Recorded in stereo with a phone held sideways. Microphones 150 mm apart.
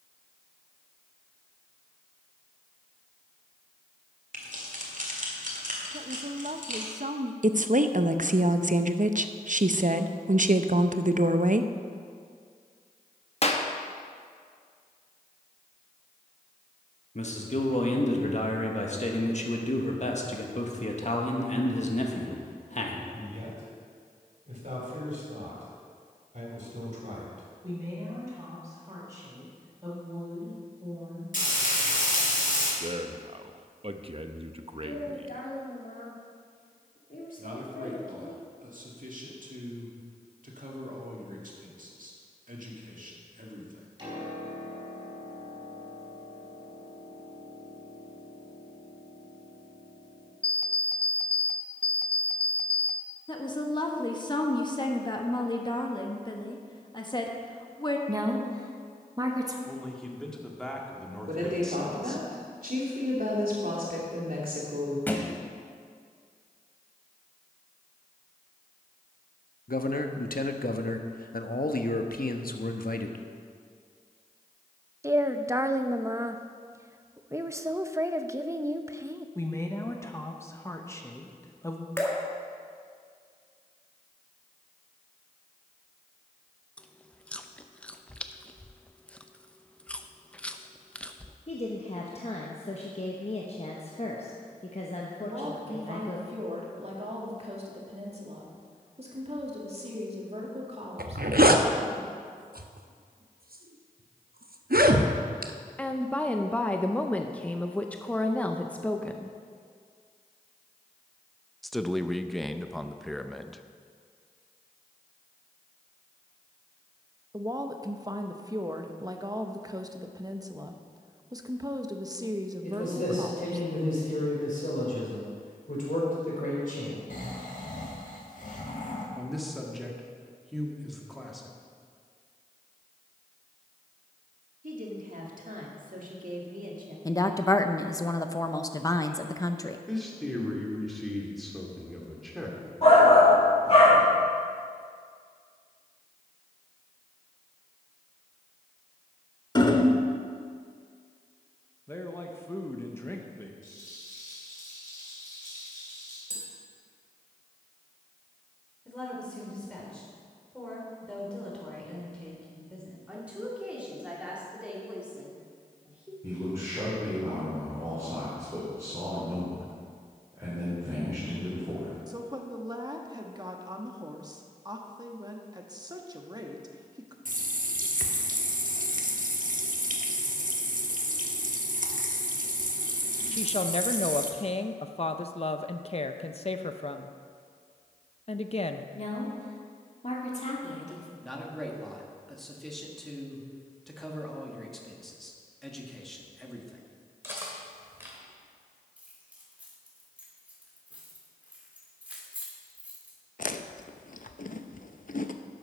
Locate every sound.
4.3 s keys jangling: 55° right (ahead or behind), 1.9 m
5.9 s a woman speaking: 55° right (ahead or behind), 0.6 m
7.4 s a woman speaking: 60° right (ahead or behind), 0.6 m
13.4 s a clap: 45° left (ahead or behind), 0.8 m
17.1 s a man speaking: 50° left (ahead or behind), 1.4 m
23.1 s a man speaking: 55° right (ahead or behind), 3.5 m
27.6 s a woman speaking: 20° right (ahead or behind), 3.5 m
31.3 s frying: 60° left (ahead or behind), 4 m
32.8 s a man speaking: 40° right (ahead or behind), 0.6 m
34.8 s a woman speaking: 65° left (ahead or behind), 2 m
37.4 s a man speaking: 60° right (ahead or behind), 2 m
44.0 s a piano: 30° right (ahead or behind), 4.5 m
50.4 s an alarm clock: 20° right (ahead or behind), 0.6 m
53.3 s a woman speaking: 30° left (ahead or behind), 1.2 m
58.1 s a woman speaking: 25° right (ahead or behind), 1.1 m
59.7 s a man speaking: 5° left (ahead or behind), 1.6 m
61.3 s a woman speaking: 75° right (ahead or behind), 2.5 m
65.1 s a thud: 15° left (ahead or behind), 1.2 m
69.7 s a man speaking: 75° left (ahead or behind), 0.9 m
75.0 s a woman speaking: 20° right (ahead or behind), 0.6 m
79.3 s a woman speaking: 20° left (ahead or behind), 1.0 m
82.0 s dripping: 15° left (ahead or behind), 1.7 m
86.8 s chewing: 10° left (ahead or behind), 0.5 m
91.5 s a woman speaking: 45° left (ahead or behind), 1.0 m
95.2 s a woman speaking: 40° right (ahead or behind), 2 m
101.0 s a zipper: 80° right, 0.7 m
105.8 s a woman speaking: 10° left (ahead or behind), 0.5 m
111.6 s a man speaking: centre (ahead or behind), 0.5 m
117.3 s a woman speaking: 25° right (ahead or behind), 0.8 m
122.6 s a man speaking: 60° left (ahead or behind), 4 m
127.1 s snoring: 60° left (ahead or behind), 1.9 m
129.2 s a man speaking: centre (ahead or behind), 1.6 m
134.6 s a woman speaking: 65° right (ahead or behind), 1.9 m
137.1 s a woman speaking: 25° left (ahead or behind), 0.6 m
139.9 s a man speaking: centre (ahead or behind), 2 m
142.8 s a shout: 40° left (ahead or behind), 2 m
149.6 s hammering: 30° left (ahead or behind), 0.8 m
151.9 s a man speaking: 15° left (ahead or behind), 1.1 m
153.6 s a rattle: 60° left (ahead or behind), 4 m
156.3 s tapping: 40° right (ahead or behind), 3 m
158.8 s a woman speaking: 5° left (ahead or behind), 3.5 m
163.1 s a woman speaking: 10° right (ahead or behind), 3 m
166.2 s a man speaking: 20° right (ahead or behind), 3.5 m
172.1 s a woman speaking: 25° right (ahead or behind), 1.1 m
177.2 s a running tap: 65° right (ahead or behind), 1.0 m
183.3 s a woman speaking: 45° left (ahead or behind), 0.5 m
188.9 s a woman speaking: 50° left (ahead or behind), 2.0 m
191.2 s a man speaking: 5° left (ahead or behind), 1.6 m
197.2 s cutlery clinking: 15° right (ahead or behind), 2 m
199.0 s keys jangling: 10° right (ahead or behind), 2 m
203.4 s chewing: 65° left (ahead or behind), 0.5 m